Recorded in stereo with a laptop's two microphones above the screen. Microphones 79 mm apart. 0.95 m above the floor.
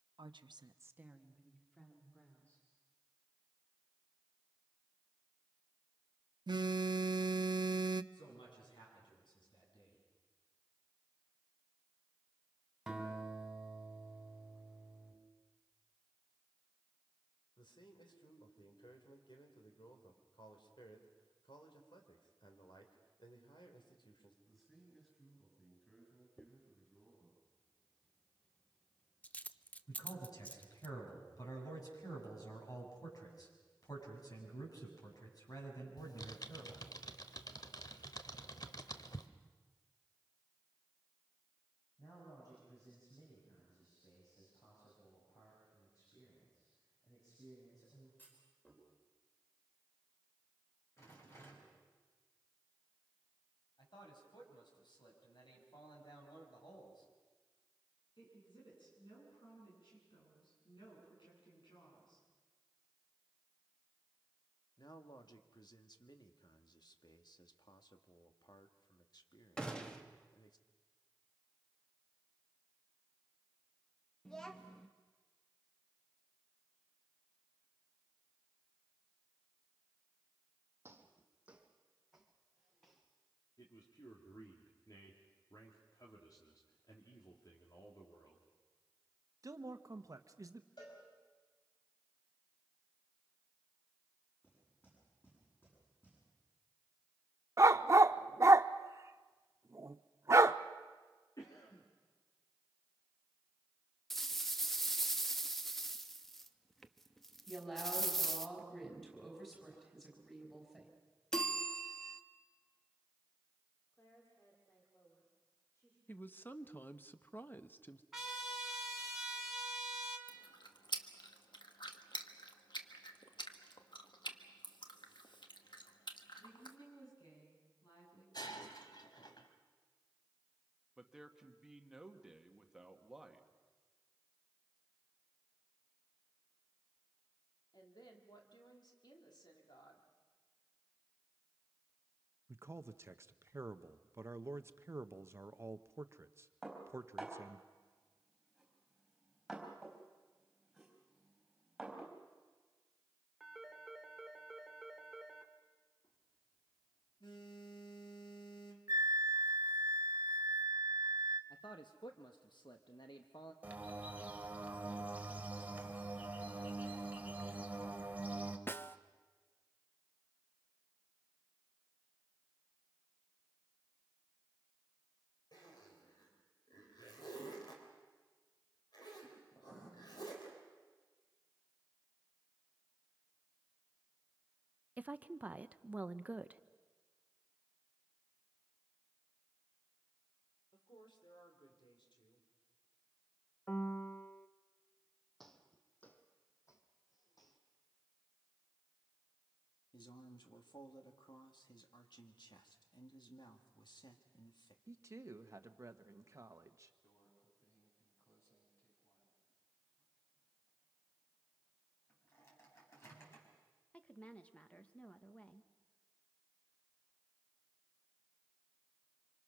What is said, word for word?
Archer sat staring beneath frowning brows. So much has happened to us since that day. The same is true of the encouragement given to the growth of college spirit, college athletics, and the like in the higher institutions. The same is true of the encouragement given to the growth of... We call the text a parable, but our Lord's parables are all portraits. Portraits and groups of portraits rather than ordinary parables. Now logic presents many kinds of space as possible apart from experience. An experience of... I thought his foot must have slipped and that he'd fallen down one of the holes. It exhibits no prominent cheekbones, no projecting jaws. Now logic presents many kinds of space as possible apart from experience. An ex yeah. It was pure greed, nay, rank covetousness, an evil thing in all the world. Still more complex is the... He allowed a broad grin to overspread his agreeable face. Clara's head sank lower. She... He was sometimes surprised himself. The evening was gay, lively. But there can be no day without light. And then what doings in the synagogue? We call the text a parable, but our Lord's parables are all portraits. Portraits and... I thought his foot must have slipped and that he had fallen... If I can buy it, well and good. Of course, there are good days too. His arms were folded across his arching chest, and his mouth was set in a fix. He too had a brother in college. Door opening and closing take one. I could manage matters no other way.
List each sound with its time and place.
0.2 s a woman speaking: 75° right (ahead or behind), 1.0 m; by 2.6 s 20° left (ahead or behind), 3 m
6.5 s a phone buzzing: 65° right (ahead or behind), 0.6 m
8.1 s a man speaking: 80° left, 8.5 m
12.9 s a guitar: centre (ahead or behind), 3 m
17.6 s a man speaking: 80° left, 3 m
24.5 s a man speaking: 5° left (ahead or behind), 6 m
26.4 s a dropped coin: 20° left (ahead or behind), 0.5 m
29.9 s a man speaking: 50° left (ahead or behind), 7.5 m
36.0 s typing on a keyboard: 55° left (ahead or behind), 1.0 m
42.0 s a man speaking: 50° left (ahead or behind), 6 m
48.2 s a clunk: 20° left (ahead or behind), 4.5 m
51.0 s a rattle: 35° left (ahead or behind), 6 m
53.8 s a man speaking: 70° left (ahead or behind), 6 m
58.2 s a woman speaking: 80° left, 8.5 m
64.8 s a man speaking: 60° left (ahead or behind), 1.5 m
69.6 s a gunshot: 10° left (ahead or behind), 1.3 m
74.2 s a child speaking: 10° left (ahead or behind), 0.6 m
80.8 s footsteps: 35° right (ahead or behind), 2 m; by 83.0 s centre (ahead or behind), 4.5 m
83.6 s a man speaking: 50° left (ahead or behind), 2.5 m
89.4 s a man speaking: 45° right (ahead or behind), 0.9 m
90.8 s a cowbell: 60° left (ahead or behind), 5.5 m
94.4 s knocking: 25° left (ahead or behind), 8 m
97.6 s a dog barking: 40° right (ahead or behind), 0.6 m
101.4 s a cough: 50° left (ahead or behind), 2.5 m
104.1 s a rattle: 5° left (ahead or behind), 0.9 m
107.5 s a woman speaking: 5° left (ahead or behind), 5.5 m
111.3 s a bell: 10° left (ahead or behind), 1.0 m
113.9 s a woman speaking: 40° left (ahead or behind), 3 m
116.1 s a woman speaking: 25° left (ahead or behind), 0.9 m
118.1 s a trumpet: 5° right (ahead or behind), 2.5 m
120.3 s chewing: 70° left (ahead or behind), 1.3 m
126.4 s a woman speaking: 60° left (ahead or behind), 6 m
128.3 s breaking glass: 65° left (ahead or behind), 2 m
131.0 s a man speaking: 5° right (ahead or behind), 1.1 m
137.7 s a woman speaking: 65° left (ahead or behind), 2.5 m
142.5 s a man speaking: 35° right (ahead or behind), 0.8 m
146.6 s dishes clattering: centre (ahead or behind), 4 m
153.4 s a phone ringing: centre (ahead or behind), 2 m
156.0 s a phone buzzing: 70° left (ahead or behind), 2.0 m
158.9 s a flute: 55° right (ahead or behind), 0.5 m
161.5 s a man speaking: 70° left (ahead or behind), 0.9 m
163.6 s a bird: 20° right (ahead or behind), 1.7 m
168.7 s a snare drum: 25° left (ahead or behind), 0.5 m
175.5 s a zipper: 60° left (ahead or behind), 4 m
179.5 s writing: 60° left (ahead or behind), 8 m
185.0 s a woman speaking: 20° right (ahead or behind), 0.6 m
190.7 s a woman speaking: 80° left, 3 m
193.7 s a piano: 20° left (ahead or behind), 0.6 m
195.4 s footsteps: 5° left (ahead or behind), 2 m; by 197.6 s 55° left (ahead or behind), 2.5 m
199.9 s a man speaking: 70° left (ahead or behind), 1.9 m
204.9 s a woman speaking: 40° right (ahead or behind), 1.2 m
207.0 s a microwave: 35° left (ahead or behind), 6 m
213.9 s a woman speaking: 15° left (ahead or behind), 1.2 m